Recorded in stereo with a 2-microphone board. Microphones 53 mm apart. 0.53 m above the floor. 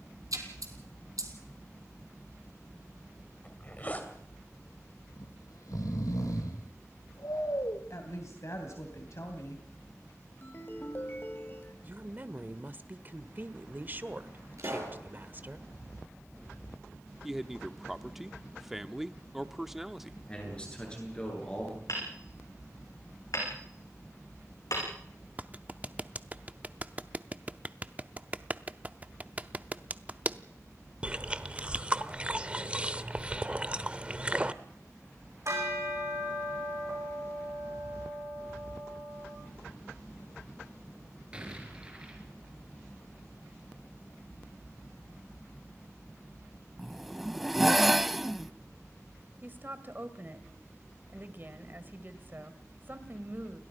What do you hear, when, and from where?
0.3 s a splash: 80° right, 3.5 m
3.4 s a zipper: 25° left (ahead or behind), 3 m
5.1 s snoring: 75° left (ahead or behind), 3 m
7.9 s a woman speaking: 60° left (ahead or behind), 3 m
10.4 s a ringtone: 40° left (ahead or behind), 1.8 m
11.8 s a woman speaking: 35° right (ahead or behind), 1.4 m
14.6 s a pop: 65° right (ahead or behind), 6.5 m
17.2 s a man speaking: 5° right (ahead or behind), 0.8 m
20.3 s a man speaking: 20° left (ahead or behind), 10 m
21.9 s hammering: 90° left, 8.5 m
25.4 s a clap: 30° right (ahead or behind), 0.6 m
31.0 s chewing: 20° right (ahead or behind), 0.8 m
35.5 s a bell: 60° right (ahead or behind), 5.5 m
41.3 s an explosion: 20° right (ahead or behind), 4 m
46.8 s a zipper: centre (ahead or behind), 0.7 m
49.4 s a woman speaking: 40° right (ahead or behind), 2 m